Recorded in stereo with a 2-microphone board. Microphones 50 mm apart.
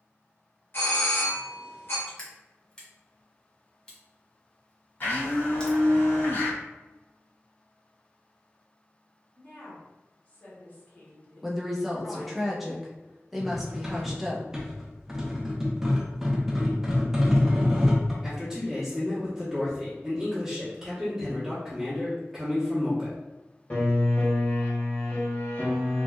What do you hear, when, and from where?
0.7 s a doorbell: 55° left (ahead or behind), 1.2 m
2.1 s crushing: 20° left (ahead or behind), 1.2 m
5.0 s a blender: 40° left (ahead or behind), 1.8 m
9.3 s a woman speaking: 40° left (ahead or behind), 1.4 m
11.4 s a woman speaking: centre (ahead or behind), 0.8 m
13.4 s cutlery clinking: 15° right (ahead or behind), 0.7 m
18.2 s a man speaking: 10° right (ahead or behind), 1.0 m
23.7 s a piano: 25° left (ahead or behind), 0.9 m